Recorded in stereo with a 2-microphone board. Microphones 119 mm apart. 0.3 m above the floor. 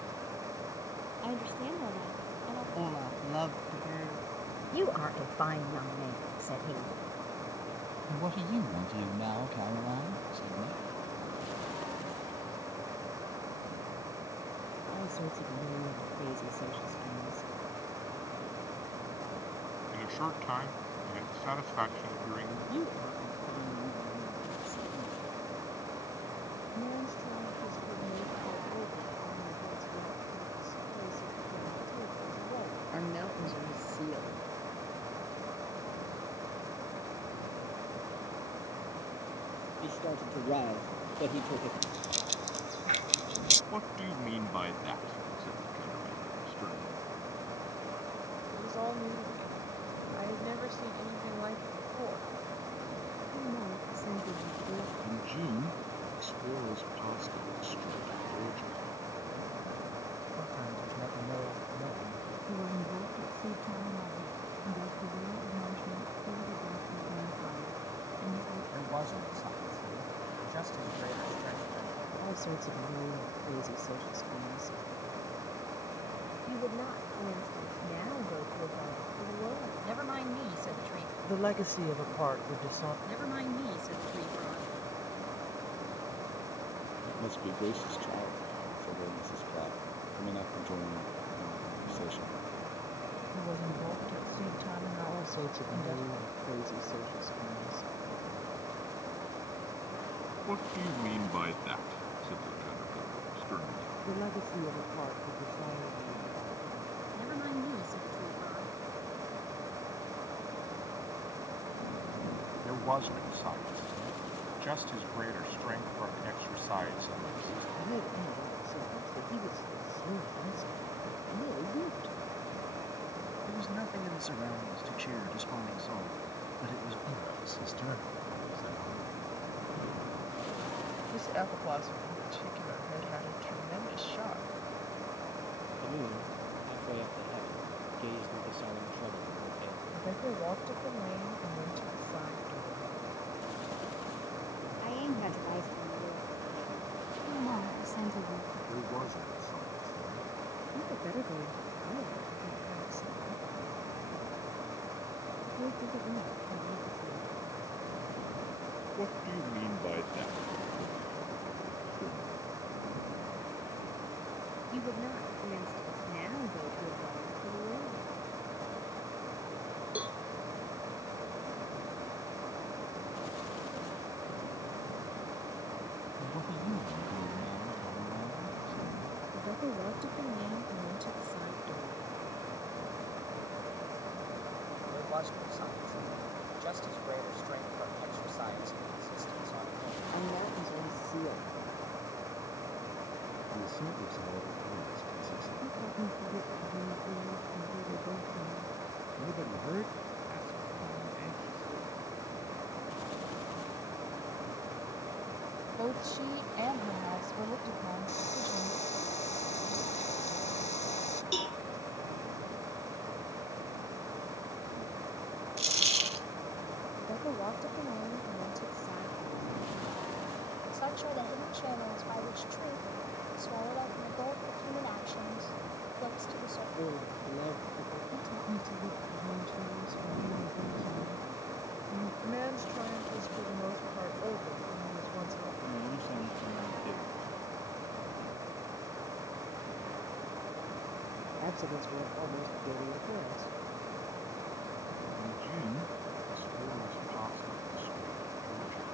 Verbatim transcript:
I understand all that. I love Ola loved the bird. You are a fine young man, said he. And what do you want to know now, Caroline? Said Nick. All sorts of weird, crazy social schemes. In a short time, I had the satisfaction of hearing you are a fine young man, said he. Man's trying his good mate to get over on the head's work with the places to put on the table as a roll. Our mountains are sealed. He started to rise, but he prohibited. What do you mean by that? Said the gentleman sternly. It was all new to me. I had never seen anything like it before. The monk assented before. In June, explorers passed up the Strait of Georgia. Sometimes there's never no knowing. You were invoked at sea time by the, the career of nourishment for the death of mankind. And you were... There wasn't, Science said. Just as great a strength and all sorts of weird, crazy social schemes. You would not, for instance, now go to a garden for the world. Never mind me, said the tree. The legacy of a park would dissolve. Never mind me, said the tree frog. It must be Grace's child, said old Missus Platt, coming up and joining in the conversation. He was invoked at seed time and all sorts of weird, crazy social schemes. What do you mean by that? Said the caterpillar sternly. The legacy of a park would dissolve you. Never mind me, said the tree frog. There was no science in it. Just his greater strength from exercise and existence. I heard Emma White say once that he was so handsome, he nearly wept. There was nothing in the surroundings to cheer a desponding soul, but it was... You know, sister, said one. Miss Appleblossom in particular had had a tremendous shock. The moon, halfway up the heaven, gazed with a solemn trouble in her pale. Rebecca walked up the lane and went to the side door. I ain't much advice to you. The monk assented with. There was no science in it. I think I'd better go into the parlor and get Aunt Sarah. He was thinking Enoch from Uncle Table. What do you mean by that? You would not, for instance, now go to a garden for the world. And what do you want to know now, Caroline? Said Nick. Rebecca walked up the lane and went to the side door. There was no science in it. Just as great a strength from exercise and existence on a hill. Our mountains are sealed. The ascent was, however, always consistent. He thought me headed for Green Fields, and we were both right. Nobody hurt? Asked Colin anxiously. Both she and her house were looked upon as joint. Rebecca walked up the lane and went to the side door. Such are the hidden channels by which truth, swallowed up in the gulf of human actions, floats to the surface. Ola loved the bird. He taught me to look behind trees when we were both young. And a man's triumph is for the most part over when he is once left. No, sounds dramatic. Accidents were an almost daily occurrence. In June, explorers passed up the Strait of Georgia.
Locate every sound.
1.2 s a woman speaking: 15° right (ahead or behind)
2.8 s a woman speaking: centre (ahead or behind)
4.7 s a woman speaking: 20° left (ahead or behind)
8.1 s a man speaking: 55° right (ahead or behind)
14.9 s a woman speaking: 75° left (ahead or behind)
19.9 s a man speaking: centre (ahead or behind)
22.7 s a woman speaking: 55° left (ahead or behind)
26.7 s a woman speaking: 85° left
32.9 s a woman speaking: 5° right (ahead or behind)
39.8 s a man speaking: 75° left (ahead or behind)
41.8 s a rattle: 80° right
43.7 s a man speaking: centre (ahead or behind)
48.5 s a woman speaking: 30° right (ahead or behind)
53.3 s a woman speaking: 20° left (ahead or behind)
55.0 s a man speaking: 70° right (ahead or behind)
60.4 s a man speaking: 35° right (ahead or behind)
62.5 s a woman speaking: 20° right (ahead or behind)
68.7 s a man speaking: 30° right (ahead or behind)
72.1 s a woman speaking: 80° left
76.5 s a woman speaking: 30° left (ahead or behind)
79.8 s a woman speaking: 10° right (ahead or behind)
81.2 s a woman speaking: 20° left (ahead or behind)
83.0 s a woman speaking: centre (ahead or behind)
87.0 s a man speaking: 55° left (ahead or behind)
93.3 s a woman speaking: 15° right (ahead or behind)
95.0 s a woman speaking: 25° left (ahead or behind)
100.5 s a man speaking: 5° right (ahead or behind)
104.0 s a woman speaking: 35° left (ahead or behind)
107.2 s a woman speaking: 30° right (ahead or behind)
112.7 s a man speaking: 15° right (ahead or behind)
117.8 s a man speaking: 75° left (ahead or behind)
123.5 s a man speaking: 5° left (ahead or behind)
127.1 s a man speaking: 45° left (ahead or behind)
131.1 s a woman speaking: 5° right (ahead or behind)
135.8 s a man speaking: 50° right (ahead or behind)
139.9 s a woman speaking: 10° left (ahead or behind)
144.8 s a woman speaking: 80° left
147.3 s a woman speaking: 30° left (ahead or behind)
148.7 s a man speaking: 25° left (ahead or behind)
150.7 s a woman speaking: 20° right (ahead or behind)
155.6 s a woman speaking: 70° right (ahead or behind)
159.0 s a man speaking: 15° left (ahead or behind)
164.7 s a woman speaking: centre (ahead or behind)
169.9 s a cowbell: 10° right (ahead or behind)
176.2 s a man speaking: 55° left (ahead or behind)
179.3 s a woman speaking: 45° right (ahead or behind)
184.9 s a man speaking: 40° right (ahead or behind)
190.1 s a woman speaking: 80° left
193.5 s a man speaking: 35° left (ahead or behind)
195.6 s a woman speaking: 20° right (ahead or behind)
199.2 s a man speaking: 10° right (ahead or behind)
205.8 s a woman speaking: 35° right (ahead or behind)
208.1 s frying: 70° left (ahead or behind)
211.3 s a cowbell: 60° left (ahead or behind)
215.6 s a dropped coin: 60° right (ahead or behind)
217.0 s a woman speaking: 30° left (ahead or behind)
220.7 s a woman speaking: 40° left (ahead or behind)
226.8 s a woman speaking: 75° left (ahead or behind)
228.1 s a woman speaking: 40° right (ahead or behind)
232.2 s a woman speaking: 25° right (ahead or behind)
235.6 s a man speaking: 75° left (ahead or behind)
241.4 s a man speaking: 80° right
245.2 s a man speaking: 15° right (ahead or behind)